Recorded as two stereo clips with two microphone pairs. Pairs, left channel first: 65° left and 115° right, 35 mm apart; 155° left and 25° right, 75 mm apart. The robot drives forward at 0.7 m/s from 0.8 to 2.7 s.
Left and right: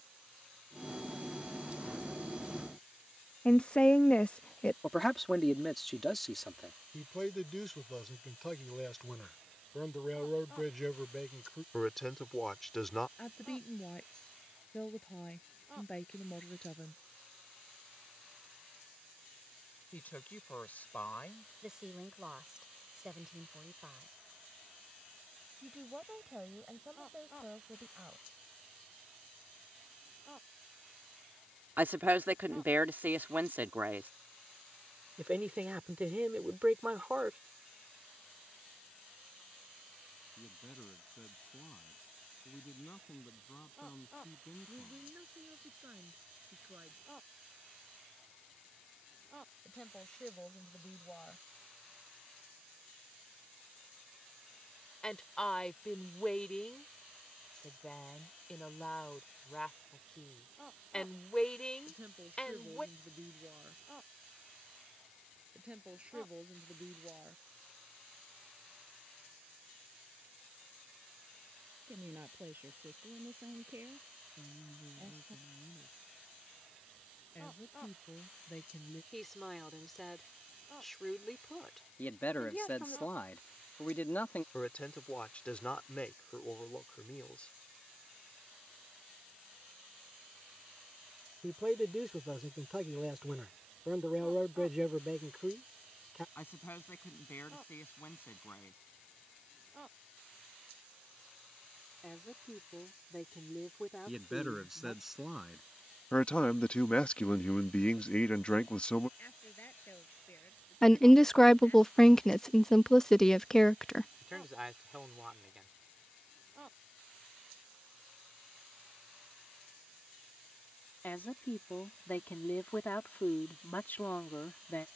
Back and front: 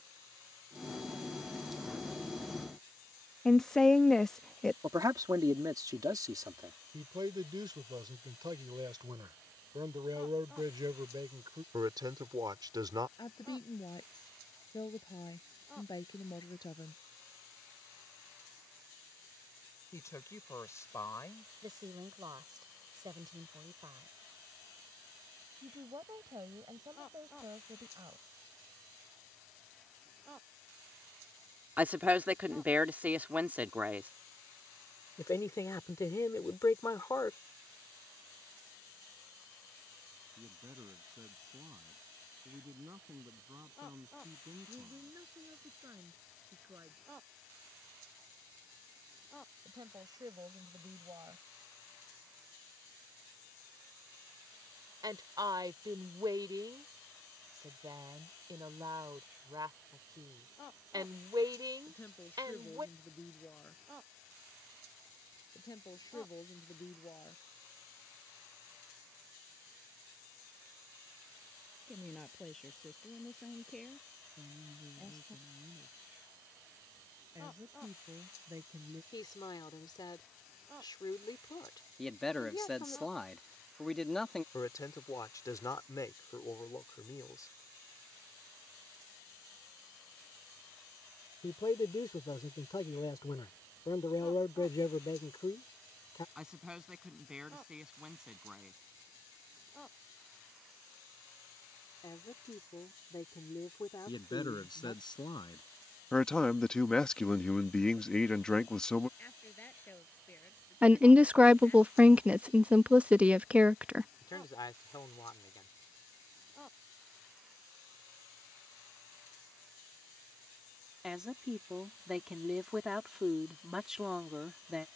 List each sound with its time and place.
3.5 s a woman speaking: 75° left
4.8 s a man speaking: 15° right
6.9 s a man speaking: 15° right
11.7 s a man speaking: 15° right
13.2 s a woman speaking: 135° left
19.9 s a woman speaking: 110° left
21.6 s a woman speaking: 40° right
25.6 s a woman speaking: 35° right
31.8 s a woman speaking: 90° right
35.2 s a man speaking: 160° right
40.4 s a man speaking: 25° left
44.7 s a woman speaking: 75° right
49.6 s a woman speaking: straight ahead
55.0 s a woman speaking: straight ahead
61.9 s a woman speaking: 140° right
65.5 s a woman speaking: 170° right
71.9 s a woman speaking: 120° right
74.4 s a woman speaking: 25° left
77.3 s a woman speaking: 25° left
79.1 s a woman speaking: 155° left
82.0 s a man speaking: 70° left
84.5 s a man speaking: 120° left
91.4 s a man speaking: 170° left
96.3 s a woman speaking: 55° left
102.0 s a woman speaking: 155° left
104.1 s a man speaking: 170° left
106.1 s a man speaking: 85° left
109.2 s a woman speaking: 95° left
110.8 s a woman speaking: 20° left
114.2 s a man speaking: 170° left
121.0 s a woman speaking: 60° left